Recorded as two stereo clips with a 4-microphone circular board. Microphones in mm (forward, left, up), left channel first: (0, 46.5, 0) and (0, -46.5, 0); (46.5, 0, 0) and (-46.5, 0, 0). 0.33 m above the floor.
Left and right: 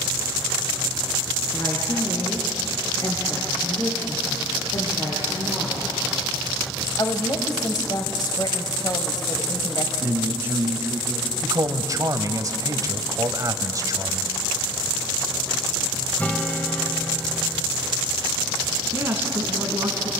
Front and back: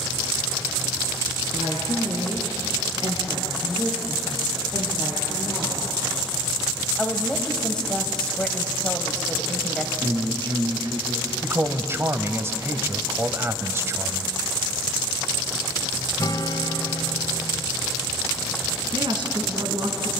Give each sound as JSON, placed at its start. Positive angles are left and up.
{"t": 1.5, "sound": "a woman speaking", "azimuth_deg": 150, "distance_m": 4.0}
{"t": 7.0, "sound": "a woman speaking", "azimuth_deg": 80, "distance_m": 2.0}
{"t": 10.0, "sound": "a man speaking", "azimuth_deg": -155, "distance_m": 4.5}
{"t": 11.4, "sound": "a man speaking", "azimuth_deg": -125, "distance_m": 1.4}
{"t": 16.2, "sound": "a guitar", "azimuth_deg": 20, "distance_m": 1.5}
{"t": 18.9, "sound": "a woman speaking", "azimuth_deg": -155, "distance_m": 4.5}